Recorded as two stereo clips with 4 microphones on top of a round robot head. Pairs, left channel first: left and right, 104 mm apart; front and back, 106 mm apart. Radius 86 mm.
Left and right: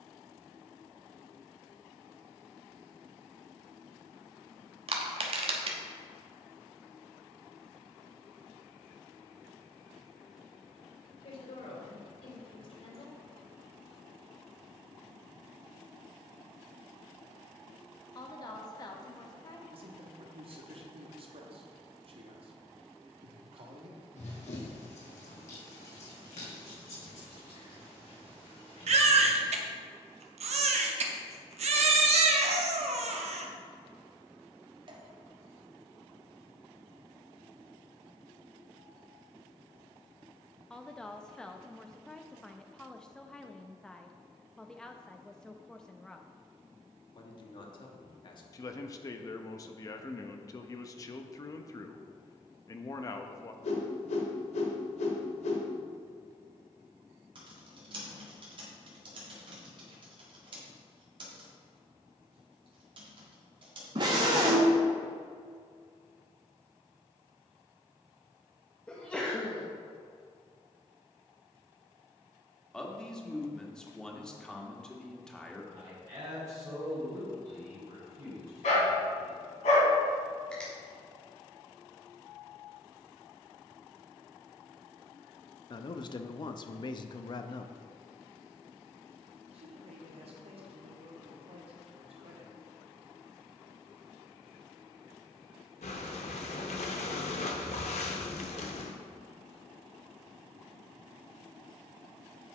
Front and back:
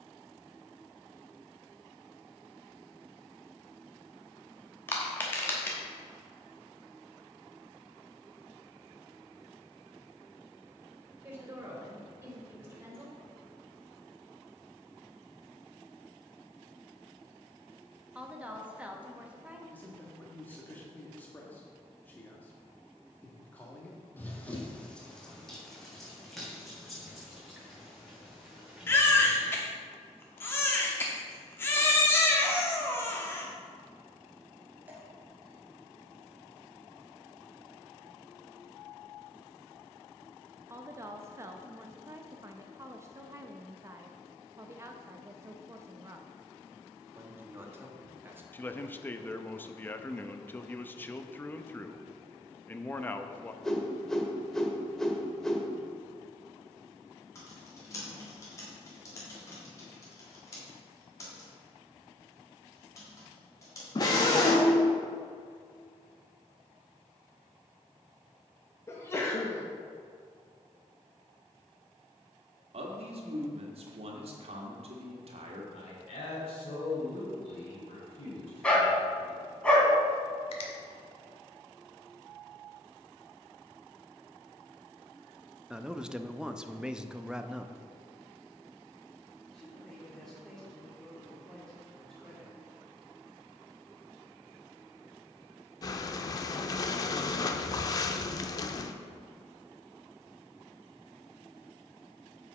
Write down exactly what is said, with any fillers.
All the dolls felt and were surprised. Isn't that what you sufficiently expressed? She asked. Calling it? All the dolls felt and were surprised to find it polished so highly inside, while the outside was so coarse and rough. Why did you not tell me? Asked. She let him stay there most of the afternoon till he was chilled through and through, and worn out. What? Of these movements, one is common to the entire play. I absolutely refuse to. I noticed him at once when Mason come wrapping up.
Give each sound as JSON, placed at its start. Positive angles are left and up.
{"t": 4.9, "sound": "crushing", "azimuth_deg": -70, "distance_m": 0.9}
{"t": 11.2, "sound": "a woman speaking", "azimuth_deg": 110, "distance_m": 3.0}
{"t": 18.1, "sound": "a woman speaking", "azimuth_deg": 105, "distance_m": 1.3}
{"t": 19.7, "sound": "a man speaking", "azimuth_deg": -75, "distance_m": 1.1}
{"t": 24.2, "sound": "running footsteps", "azimuth_deg": 70, "distance_m": 1.5}
{"t": 28.9, "sound": "a baby crying", "azimuth_deg": -75, "distance_m": 0.7}
{"t": 34.9, "sound": "dripping", "azimuth_deg": -110, "distance_m": 1.1}
{"t": 40.7, "sound": "a woman speaking", "azimuth_deg": 165, "distance_m": 0.5}
{"t": 47.1, "sound": "a man speaking", "azimuth_deg": 115, "distance_m": 1.4}
{"t": 48.5, "sound": "a man speaking", "azimuth_deg": 60, "distance_m": 0.6}
{"t": 53.6, "sound": "a whoosh", "azimuth_deg": 85, "distance_m": 1.1}
{"t": 57.4, "sound": "typing on a keyboard", "azimuth_deg": -60, "distance_m": 1.9}
{"t": 64.0, "sound": "a scream", "azimuth_deg": -50, "distance_m": 0.8}
{"t": 68.9, "sound": "a sneeze", "azimuth_deg": 20, "distance_m": 1.1}
{"t": 72.7, "sound": "a man speaking", "azimuth_deg": 175, "distance_m": 1.5}
{"t": 75.7, "sound": "a man speaking", "azimuth_deg": -30, "distance_m": 3.0}
{"t": 78.6, "sound": "a dog barking", "azimuth_deg": 80, "distance_m": 2.5}
{"t": 80.5, "sound": "a finger snap", "azimuth_deg": 10, "distance_m": 1.4}
{"t": 85.7, "sound": "a man speaking", "azimuth_deg": 100, "distance_m": 0.5}
{"t": 89.5, "sound": "a man speaking", "azimuth_deg": -85, "distance_m": 1.8}
{"t": 95.8, "sound": "breathing", "azimuth_deg": 50, "distance_m": 0.5}